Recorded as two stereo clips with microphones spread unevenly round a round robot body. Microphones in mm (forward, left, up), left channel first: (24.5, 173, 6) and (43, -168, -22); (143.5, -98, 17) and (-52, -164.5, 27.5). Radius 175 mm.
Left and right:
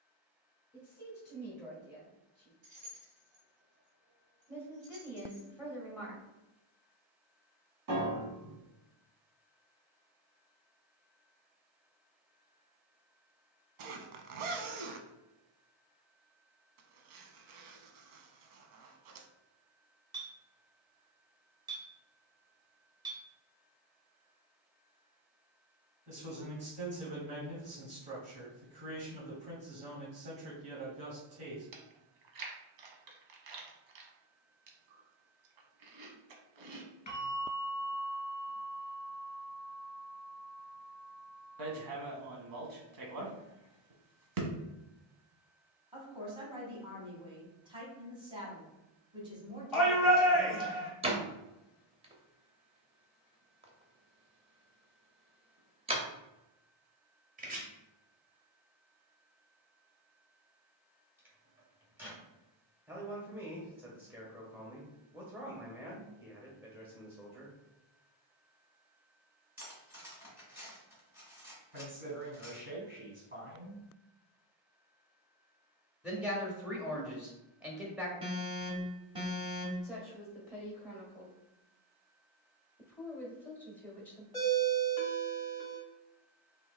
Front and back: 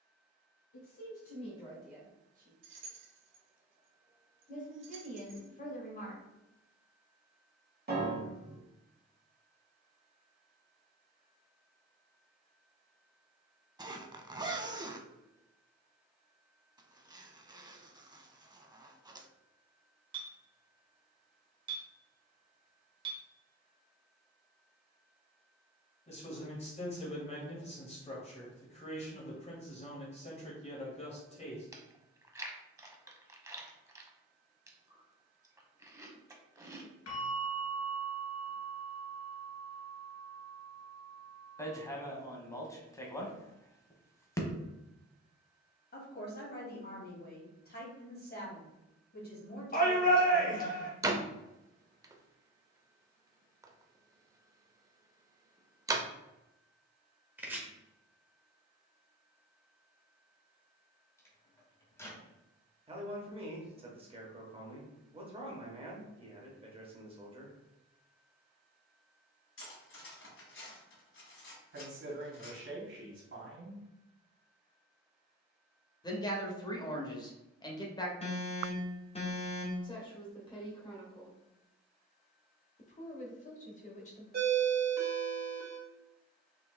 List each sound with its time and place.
0.7 s a woman speaking: 15° left, 2.0 m; by 2.5 s 150° right, 1.5 m
2.6 s keys jangling: 150° right, 0.8 m
4.5 s a woman speaking: 5° left, 1.4 m
7.9 s a piano: 120° right, 1.5 m
13.8 s a zipper: 85° right, 0.7 m
20.1 s a clink: 130° right, 0.7 m
26.1 s a man speaking: 25° right, 1.5 m
31.7 s chewing: 85° right, 1.0 m
37.1 s a bell: 20° left, 1.5 m
41.6 s hammering: 60° right, 1.1 m
45.9 s a woman speaking: 15° right, 1.6 m
49.7 s a shout: straight ahead, 1.7 m
51.0 s a door slam: 105° right, 0.5 m
57.4 s chopping: 80° right, 0.9 m
61.2 s a microwave: 25° right, 1.1 m
62.9 s a man speaking: 150° right, 0.9 m
69.6 s cutlery clinking: 5° right, 1.7 m
71.7 s a man speaking: 145° right, 1.8 m
76.0 s a man speaking: 15° right, 1.0 m
78.2 s an alarm: 25° right, 1.0 m
79.8 s a woman speaking: 5° right, 1.5 m
82.8 s a woman speaking: 5° left, 1.1 m
84.3 s a ringtone: 175° left, 0.8 m